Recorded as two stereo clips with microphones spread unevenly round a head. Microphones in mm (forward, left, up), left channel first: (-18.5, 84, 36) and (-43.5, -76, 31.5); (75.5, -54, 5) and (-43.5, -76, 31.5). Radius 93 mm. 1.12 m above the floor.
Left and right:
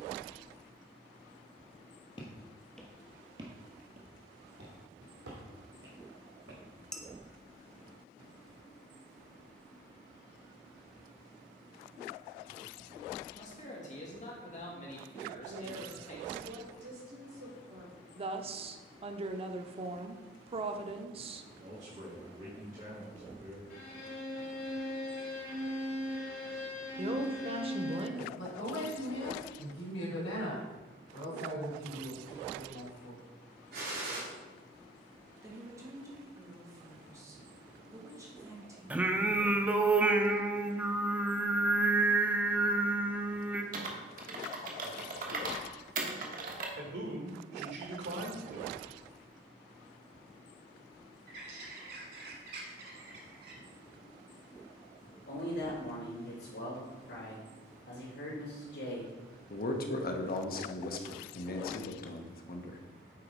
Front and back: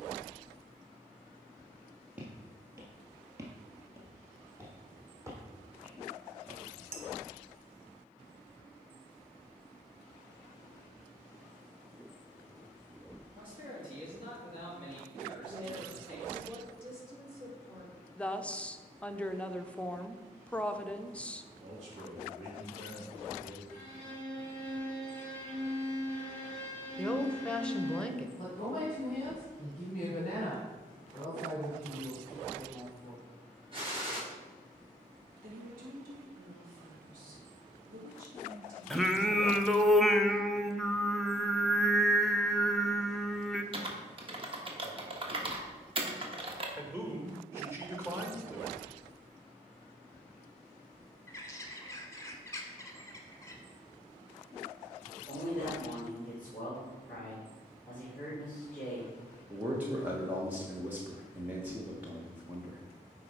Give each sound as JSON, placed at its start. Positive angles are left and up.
{"t": 2.2, "sound": "footsteps", "azimuth_deg": 125, "distance_m": 1.5}
{"t": 6.9, "sound": "dishes clattering", "azimuth_deg": 165, "distance_m": 0.9}
{"t": 13.3, "sound": "a man speaking", "azimuth_deg": 125, "distance_m": 2.0}
{"t": 15.4, "sound": "a woman speaking", "azimuth_deg": -115, "distance_m": 3.0}
{"t": 18.2, "sound": "a woman speaking", "azimuth_deg": -55, "distance_m": 0.6}
{"t": 21.6, "sound": "a man speaking", "azimuth_deg": -145, "distance_m": 2.5}
{"t": 23.7, "sound": "a violin", "azimuth_deg": 115, "distance_m": 4.0}
{"t": 27.0, "sound": "a woman speaking", "azimuth_deg": -60, "distance_m": 0.9}
{"t": 28.4, "sound": "a woman speaking", "azimuth_deg": 75, "distance_m": 2.5}
{"t": 33.7, "sound": "a gunshot", "azimuth_deg": -125, "distance_m": 2.5}
{"t": 35.4, "sound": "a woman speaking", "azimuth_deg": -170, "distance_m": 1.6}
{"t": 38.9, "sound": "singing", "azimuth_deg": -35, "distance_m": 0.6}
{"t": 43.7, "sound": "typing on a keyboard", "azimuth_deg": -135, "distance_m": 1.2}
{"t": 46.8, "sound": "a man speaking", "azimuth_deg": -95, "distance_m": 1.8}
{"t": 51.3, "sound": "a bird", "azimuth_deg": -65, "distance_m": 1.4}
{"t": 55.2, "sound": "a man speaking", "azimuth_deg": 100, "distance_m": 3.0}
{"t": 59.5, "sound": "a man speaking", "azimuth_deg": 105, "distance_m": 1.0}